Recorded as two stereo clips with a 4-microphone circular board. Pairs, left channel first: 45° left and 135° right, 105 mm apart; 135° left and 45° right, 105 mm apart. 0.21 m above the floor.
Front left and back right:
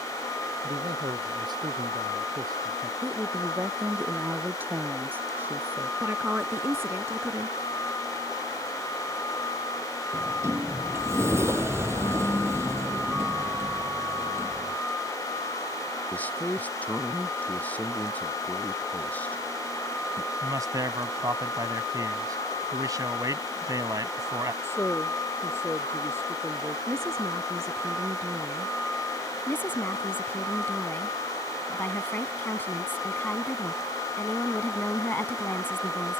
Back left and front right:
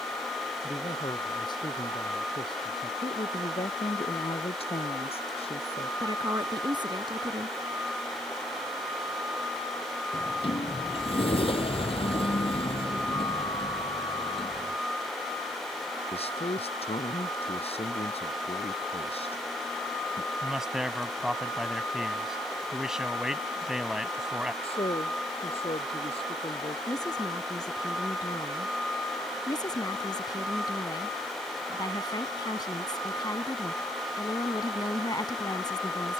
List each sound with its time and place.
0.6 s a man speaking: 175° right; by 2.9 s 165° left
3.0 s a woman speaking: 155° left
6.0 s a woman speaking: 75° right
10.1 s a sliding door: 160° left
16.1 s a man speaking: 120° left
20.4 s a man speaking: 125° right
24.6 s a woman speaking: 110° left
26.9 s a woman speaking: 170° left
29.5 s a woman speaking: 110° left